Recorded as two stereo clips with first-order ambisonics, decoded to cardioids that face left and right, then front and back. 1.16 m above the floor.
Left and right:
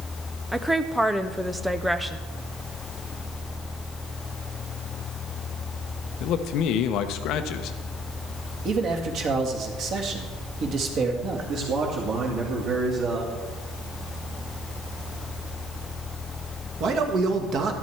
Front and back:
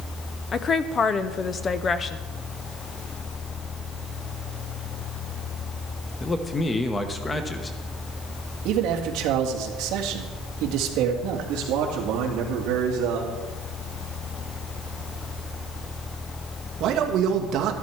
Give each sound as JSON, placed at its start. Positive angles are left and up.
{"t": 0.5, "sound": "a woman speaking", "azimuth_deg": -10, "distance_m": 0.6}
{"t": 6.2, "sound": "a man speaking", "azimuth_deg": 70, "distance_m": 1.0}
{"t": 8.7, "sound": "a man speaking", "azimuth_deg": -140, "distance_m": 2.0}
{"t": 11.5, "sound": "a man speaking", "azimuth_deg": -135, "distance_m": 3.0}
{"t": 16.8, "sound": "a man speaking", "azimuth_deg": -135, "distance_m": 1.9}